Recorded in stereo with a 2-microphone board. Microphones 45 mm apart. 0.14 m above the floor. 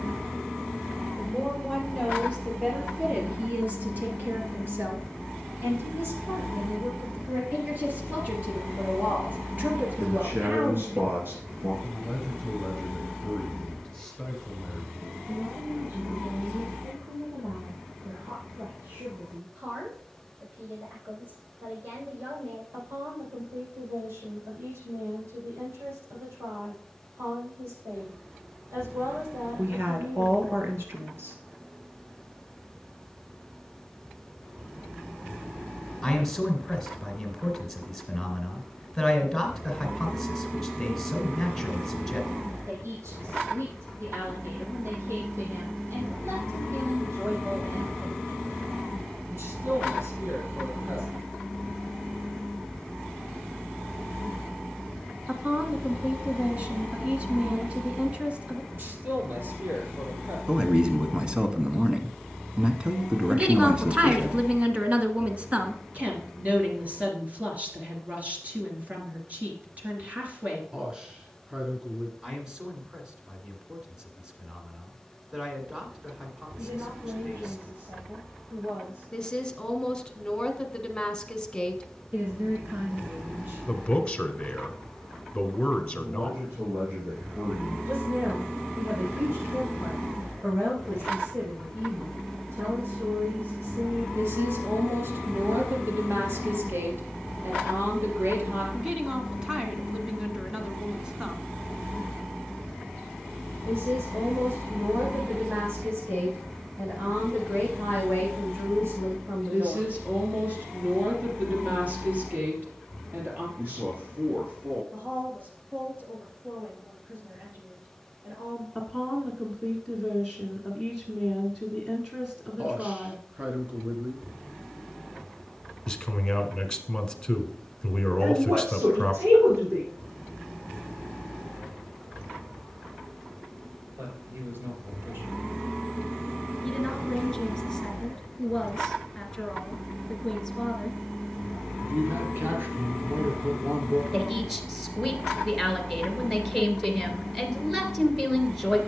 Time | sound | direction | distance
1.2 | a woman speaking | 15° right (ahead or behind) | 4.5 m
7.5 | a woman speaking | 40° right (ahead or behind) | 3 m
10.0 | a man speaking | 50° right (ahead or behind) | 2 m
11.8 | a man speaking | centre (ahead or behind) | 2.5 m
15.2 | a woman speaking | 65° right (ahead or behind) | 3.5 m
19.6 | a woman speaking | 45° right (ahead or behind) | 5.5 m
22.7 | a woman speaking | 75° right (ahead or behind) | 6.5 m
29.6 | a woman speaking | 60° right (ahead or behind) | 2.5 m
36.0 | a man speaking | 5° left (ahead or behind) | 2 m
42.7 | a woman speaking | 75° right (ahead or behind) | 5 m
49.3 | a man speaking | 60° right (ahead or behind) | 4 m
55.3 | a woman speaking | 25° right (ahead or behind) | 1.6 m
58.7 | a man speaking | 55° right (ahead or behind) | 2.5 m
60.5 | a man speaking | 20° right (ahead or behind) | 1.0 m
63.3 | a woman speaking | 25° right (ahead or behind) | 1.3 m
65.9 | a woman speaking | 35° right (ahead or behind) | 2.5 m
70.7 | a man speaking | 20° right (ahead or behind) | 1.7 m
72.2 | a man speaking | 10° right (ahead or behind) | 2 m
76.6 | a woman speaking | 70° right (ahead or behind) | 3.5 m
79.1 | a woman speaking | 15° left (ahead or behind) | 1.3 m
82.1 | a woman speaking | 45° right (ahead or behind) | 1.9 m
83.7 | a man speaking | 20° left (ahead or behind) | 1.1 m
86.0 | a man speaking | 60° right (ahead or behind) | 3.5 m
87.8 | a woman speaking | 70° right (ahead or behind) | 5 m
94.2 | a woman speaking | 60° right (ahead or behind) | 3.5 m
98.7 | a woman speaking | 20° right (ahead or behind) | 1.3 m
103.7 | a woman speaking | 65° right (ahead or behind) | 6 m
109.5 | a woman speaking | 35° right (ahead or behind) | 3.5 m
113.6 | a man speaking | 50° right (ahead or behind) | 4 m
114.9 | a woman speaking | 45° right (ahead or behind) | 4.5 m
118.8 | a woman speaking | 5° right (ahead or behind) | 1.3 m
122.6 | a man speaking | 30° right (ahead or behind) | 1.6 m
125.9 | a man speaking | 15° left (ahead or behind) | 1.1 m
128.2 | a woman speaking | 75° right (ahead or behind) | 5.5 m
134.0 | a man speaking | 50° right (ahead or behind) | 3.5 m
136.6 | a woman speaking | 5° left (ahead or behind) | 2.5 m
141.8 | a man speaking | 55° right (ahead or behind) | 2.5 m
144.1 | a woman speaking | 5° right (ahead or behind) | 2.0 m